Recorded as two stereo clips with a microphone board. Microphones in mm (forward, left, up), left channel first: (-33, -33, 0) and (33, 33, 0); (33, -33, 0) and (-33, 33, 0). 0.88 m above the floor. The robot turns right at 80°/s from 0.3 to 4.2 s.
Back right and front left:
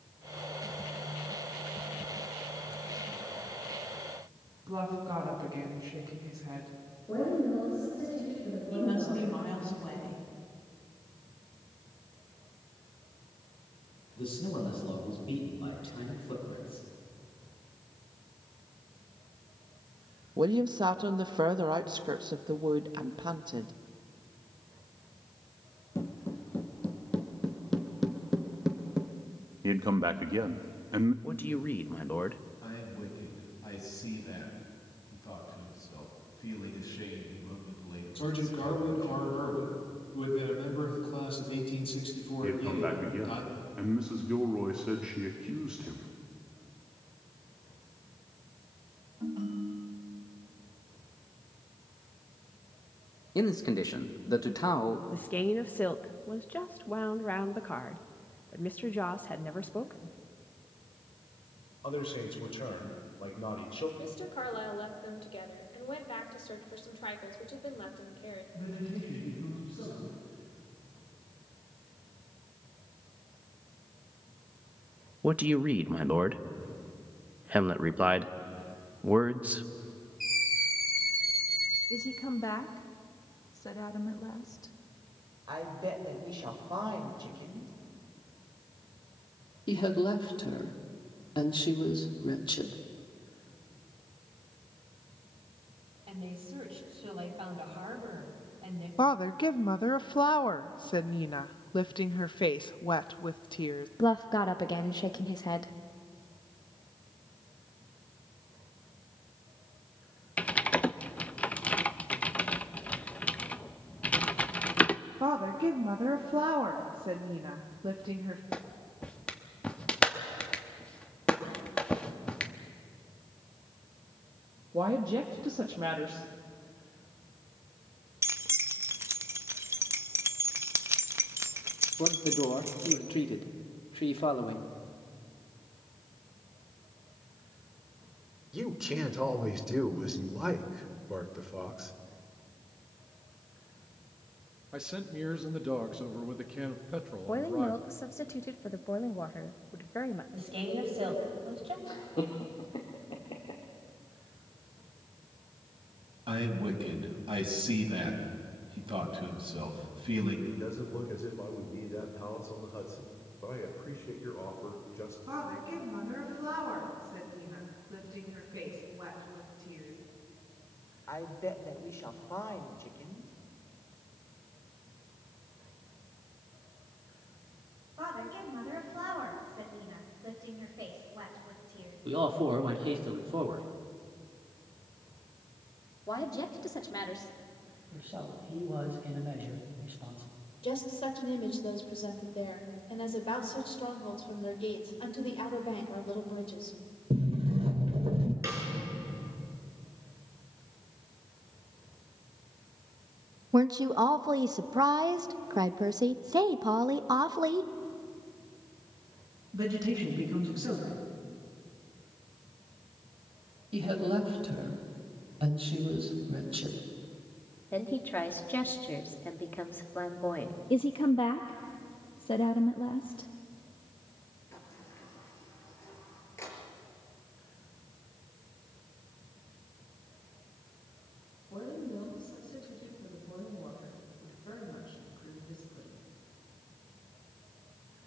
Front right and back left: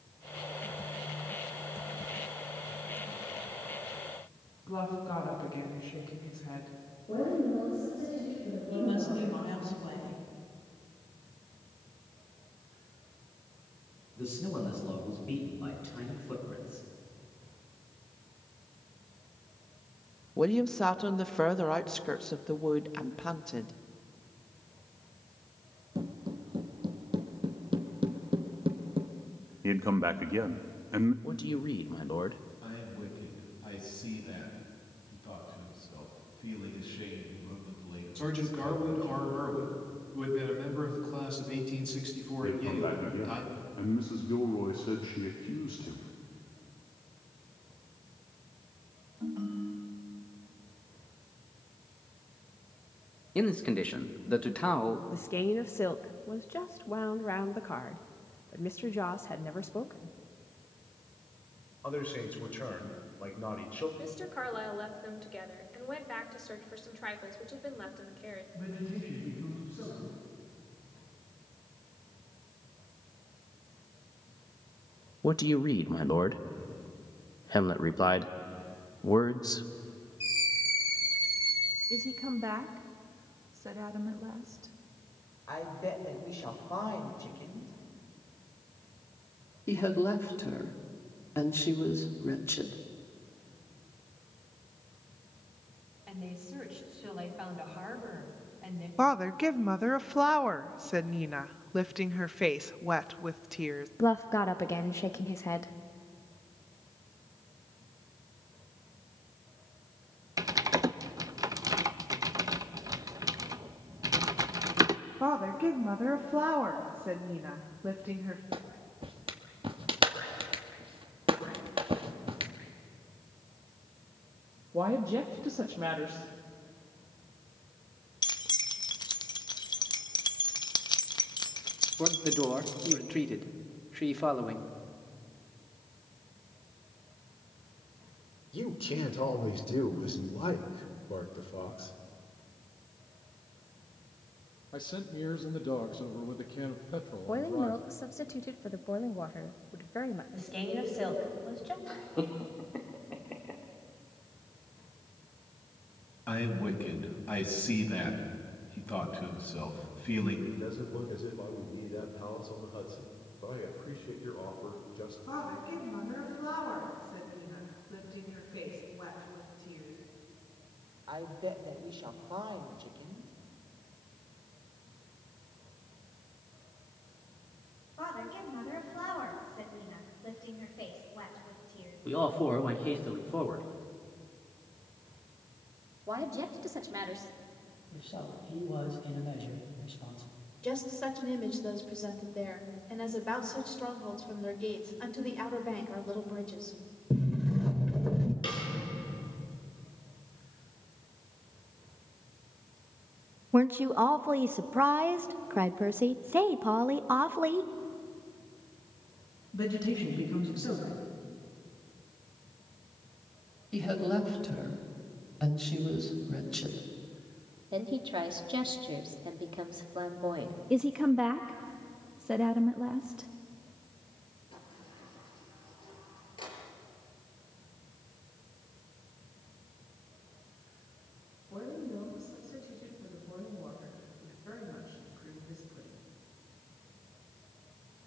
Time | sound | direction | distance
4.7 | a woman speaking | 5° right | 6.5 m
7.1 | a woman speaking | 70° right | 10 m
8.7 | a woman speaking | 60° right | 9 m
14.2 | a man speaking | 110° right | 9 m
20.4 | a woman speaking | 35° left | 1.1 m
25.9 | footsteps | 170° left | 1.5 m
29.6 | a man speaking | 85° left | 1.1 m
31.2 | a man speaking | 70° right | 1.0 m
32.6 | a man speaking | 80° right | 5.5 m
38.1 | a man speaking | 125° right | 6.5 m
42.4 | a man speaking | 35° right | 2 m
49.2 | a ringtone | 80° left | 3.5 m
53.4 | a man speaking | 115° right | 1.3 m
55.1 | a woman speaking | 80° right | 1.0 m
61.8 | a man speaking | 120° right | 3.5 m
64.0 | a woman speaking | 130° right | 2.5 m
68.5 | a man speaking | 110° right | 8.5 m
75.2 | a man speaking | 25° right | 0.8 m
80.2 | a scream | 45° right | 8 m
81.9 | a woman speaking | 175° right | 1.5 m
85.5 | a woman speaking | 10° left | 4.5 m
89.7 | a woman speaking | 105° right | 2 m
96.1 | a woman speaking | 50° left | 4 m
99.0 | a woman speaking | 140° right | 0.6 m
104.0 | a woman speaking | 100° right | 0.8 m
110.4 | typing on a keyboard | 160° left | 0.5 m
115.2 | a woman speaking | 70° left | 1.4 m
118.5 | a clap | 150° left | 1.2 m
124.7 | a woman speaking | 80° left | 1.5 m
128.2 | keys jangling | 15° right | 0.6 m
132.0 | a man speaking | 135° right | 1.6 m
138.5 | a man speaking | 40° right | 2.5 m
144.7 | a man speaking | 35° right | 1.4 m
147.3 | a woman speaking | 85° right | 1.0 m
150.3 | a woman speaking | 35° left | 4.5 m
151.9 | laughter | 125° right | 2 m
156.3 | a man speaking | 25° left | 4.5 m
160.5 | a man speaking | 75° right | 3 m
165.3 | a woman speaking | 5° right | 10 m
171.1 | a woman speaking | 165° left | 2.5 m
178.0 | a woman speaking | 5° right | 4.5 m
182.1 | a man speaking | 25° left | 1.8 m
186.1 | a woman speaking | 175° right | 2.5 m
187.9 | a man speaking | 25° right | 5.5 m
190.6 | a woman speaking | 125° right | 3.5 m
197.1 | a sliding door | 45° left | 1.9 m
198.4 | a snare drum | 10° right | 4.5 m
203.5 | a woman speaking | 75° left | 0.8 m
209.5 | a man speaking | 5° right | 8.5 m
213.7 | a woman speaking | 40° left | 4.5 m
217.7 | a woman speaking | 160° left | 2 m
220.7 | a woman speaking | 145° right | 0.8 m
224.5 | a sliding door | 75° right | 4.5 m
231.5 | a woman speaking | 100° right | 7 m